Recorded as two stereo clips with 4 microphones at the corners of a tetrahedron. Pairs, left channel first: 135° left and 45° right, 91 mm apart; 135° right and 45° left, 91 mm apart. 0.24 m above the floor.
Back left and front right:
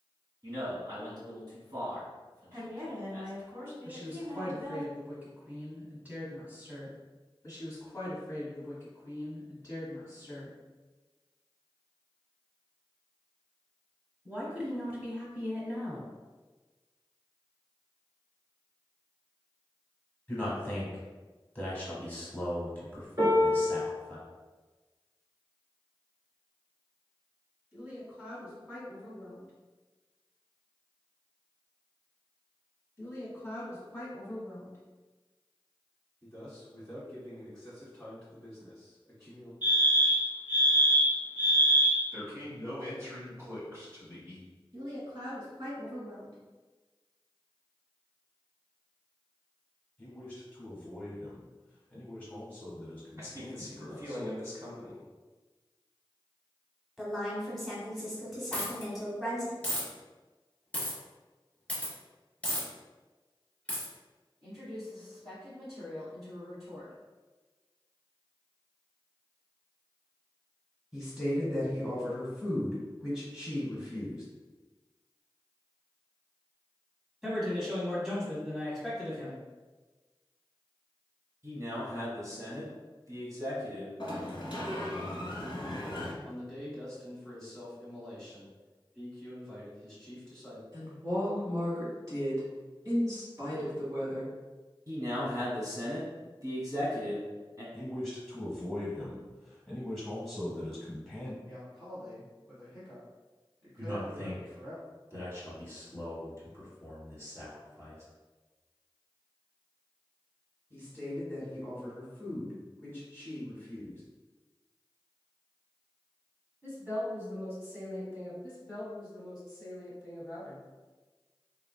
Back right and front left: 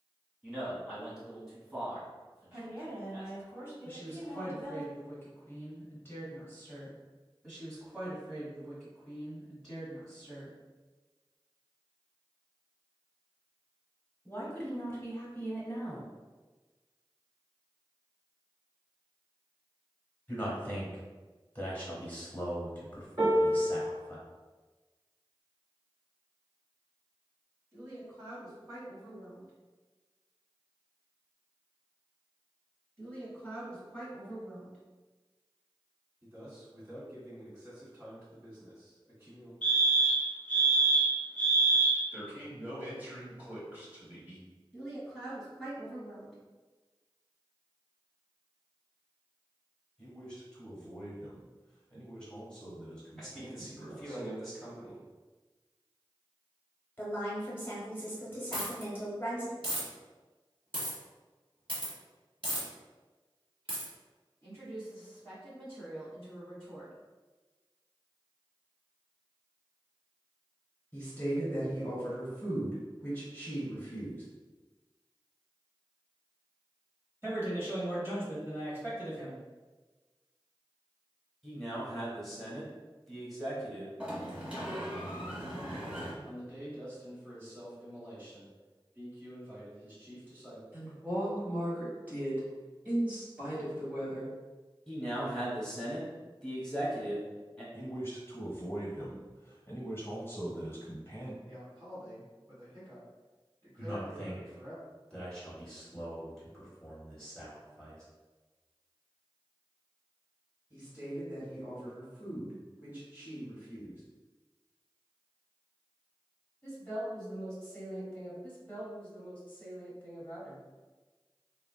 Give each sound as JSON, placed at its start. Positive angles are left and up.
{"t": 0.4, "sound": "a man speaking", "azimuth_deg": -30, "distance_m": 1.8}
{"t": 2.5, "sound": "a woman speaking", "azimuth_deg": -5, "distance_m": 1.2}
{"t": 3.9, "sound": "a woman speaking", "azimuth_deg": -95, "distance_m": 1.1}
{"t": 7.4, "sound": "a woman speaking", "azimuth_deg": 120, "distance_m": 1.4}
{"t": 14.2, "sound": "a woman speaking", "azimuth_deg": -100, "distance_m": 1.1}
{"t": 20.3, "sound": "a man speaking", "azimuth_deg": 180, "distance_m": 1.0}
{"t": 23.2, "sound": "a piano", "azimuth_deg": 0, "distance_m": 1.8}
{"t": 27.7, "sound": "a woman speaking", "azimuth_deg": 25, "distance_m": 1.6}
{"t": 33.0, "sound": "a woman speaking", "azimuth_deg": 160, "distance_m": 1.1}
{"t": 36.2, "sound": "a man speaking", "azimuth_deg": 50, "distance_m": 1.3}
{"t": 39.6, "sound": "a fire alarm", "azimuth_deg": -80, "distance_m": 1.9}
{"t": 42.1, "sound": "a man speaking", "azimuth_deg": -10, "distance_m": 1.7}
{"t": 44.7, "sound": "a woman speaking", "azimuth_deg": -35, "distance_m": 1.8}
{"t": 50.0, "sound": "a man speaking", "azimuth_deg": 165, "distance_m": 1.1}
{"t": 53.2, "sound": "a man speaking", "azimuth_deg": -45, "distance_m": 1.5}
{"t": 57.0, "sound": "a woman speaking", "azimuth_deg": -135, "distance_m": 0.9}
{"t": 58.5, "sound": "a dropped coin", "azimuth_deg": 55, "distance_m": 1.2}
{"t": 64.4, "sound": "a woman speaking", "azimuth_deg": 5, "distance_m": 1.8}
{"t": 70.9, "sound": "a woman speaking", "azimuth_deg": -110, "distance_m": 1.3}
{"t": 77.2, "sound": "a man speaking", "azimuth_deg": 30, "distance_m": 1.3}
{"t": 81.4, "sound": "a man speaking", "azimuth_deg": -50, "distance_m": 1.1}
{"t": 84.0, "sound": "a sliding door", "azimuth_deg": 120, "distance_m": 0.8}
{"t": 86.2, "sound": "a man speaking", "azimuth_deg": 55, "distance_m": 1.5}
{"t": 90.7, "sound": "a woman speaking", "azimuth_deg": -15, "distance_m": 1.8}
{"t": 94.9, "sound": "a man speaking", "azimuth_deg": -55, "distance_m": 1.2}
{"t": 97.7, "sound": "a man speaking", "azimuth_deg": -140, "distance_m": 1.2}
{"t": 101.4, "sound": "a man speaking", "azimuth_deg": 10, "distance_m": 1.8}
{"t": 103.8, "sound": "a man speaking", "azimuth_deg": -60, "distance_m": 1.7}
{"t": 110.7, "sound": "a woman speaking", "azimuth_deg": 95, "distance_m": 1.7}
{"t": 116.6, "sound": "a woman speaking", "azimuth_deg": -65, "distance_m": 1.4}
{"t": 118.4, "sound": "a woman speaking", "azimuth_deg": 165, "distance_m": 1.0}